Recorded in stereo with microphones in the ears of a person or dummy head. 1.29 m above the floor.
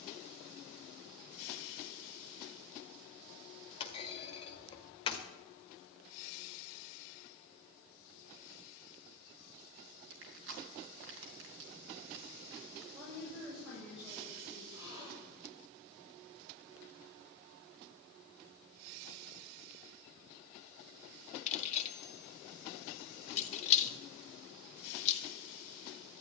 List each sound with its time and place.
3.8 s a clunk: 30° left (ahead or behind), 1.6 m
10.1 s crushing: 70° right (ahead or behind), 3 m
12.9 s a woman speaking: centre (ahead or behind), 7 m
14.7 s a gasp: 15° right (ahead or behind), 7.5 m
21.5 s keys jangling: 35° left (ahead or behind), 1.6 m